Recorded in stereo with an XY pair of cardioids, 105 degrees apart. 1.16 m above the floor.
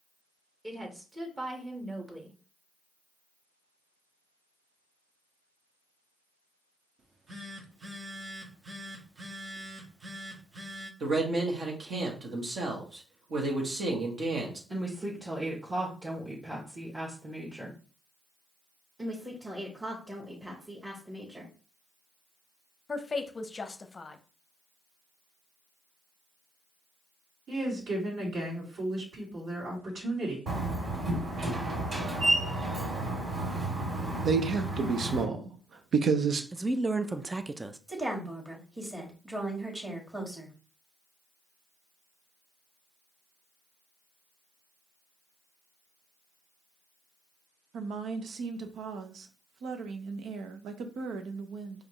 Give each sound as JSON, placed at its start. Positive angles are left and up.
{"t": 0.6, "sound": "a woman speaking", "azimuth_deg": -20, "distance_m": 1.4}
{"t": 7.0, "sound": "a phone buzzing", "azimuth_deg": -35, "distance_m": 1.1}
{"t": 11.0, "sound": "a man speaking", "azimuth_deg": -50, "distance_m": 1.4}
{"t": 14.7, "sound": "a woman speaking", "azimuth_deg": -20, "distance_m": 1.6}
{"t": 19.0, "sound": "a woman speaking", "azimuth_deg": -15, "distance_m": 1.6}
{"t": 22.9, "sound": "a woman speaking", "azimuth_deg": 30, "distance_m": 0.8}
{"t": 27.5, "sound": "a woman speaking", "azimuth_deg": -60, "distance_m": 2.5}
{"t": 30.5, "sound": "a door slam", "azimuth_deg": -55, "distance_m": 2.5}
{"t": 34.2, "sound": "a man speaking", "azimuth_deg": -55, "distance_m": 0.8}
{"t": 36.5, "sound": "a woman speaking", "azimuth_deg": -20, "distance_m": 0.5}
{"t": 37.9, "sound": "a woman speaking", "azimuth_deg": -15, "distance_m": 1.8}
{"t": 47.7, "sound": "a woman speaking", "azimuth_deg": -65, "distance_m": 0.7}